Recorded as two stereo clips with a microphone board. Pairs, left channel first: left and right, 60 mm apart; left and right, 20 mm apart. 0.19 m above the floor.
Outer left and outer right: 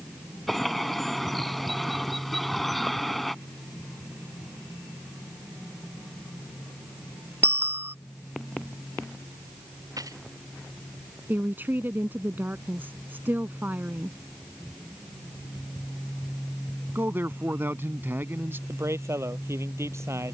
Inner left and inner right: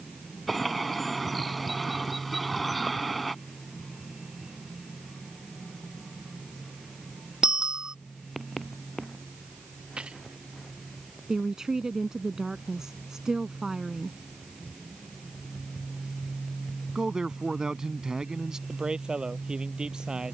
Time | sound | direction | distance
0.5 | a bird | centre (ahead or behind) | ?
7.4 | a bicycle bell | 40° right (ahead or behind) | ?
10.0 | keys jangling | 70° right (ahead or behind) | ?
11.3 | a woman speaking | 30° right (ahead or behind) | ?
16.9 | a man speaking | 40° right (ahead or behind) | ?
18.7 | a man speaking | 50° right (ahead or behind) | ?